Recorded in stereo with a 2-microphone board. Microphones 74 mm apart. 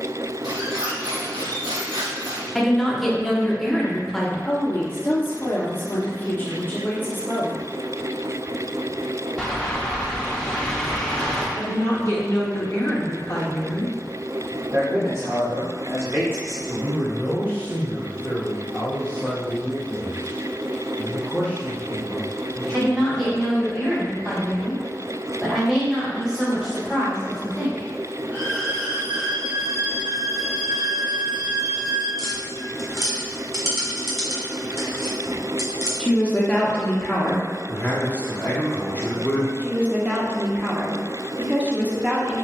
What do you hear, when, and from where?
0.4 s a squeak: 75° right (ahead or behind), 1.4 m
2.5 s a woman speaking: 5° left (ahead or behind), 0.7 m
4.4 s a woman speaking: 25° left (ahead or behind), 0.7 m
9.4 s a bird: 10° left (ahead or behind), 0.8 m
11.6 s a woman speaking: 45° left (ahead or behind), 0.9 m
14.7 s a man speaking: 35° right (ahead or behind), 0.9 m
16.7 s a man speaking: 15° left (ahead or behind), 1.0 m
22.7 s a woman speaking: 10° right (ahead or behind), 1.6 m
28.3 s a violin: 35° right (ahead or behind), 1.4 m
32.2 s tapping: 40° right (ahead or behind), 1.4 m
36.0 s a woman speaking: 15° left (ahead or behind), 0.8 m
37.7 s a man speaking: 20° left (ahead or behind), 1.2 m
39.6 s a woman speaking: 20° right (ahead or behind), 0.7 m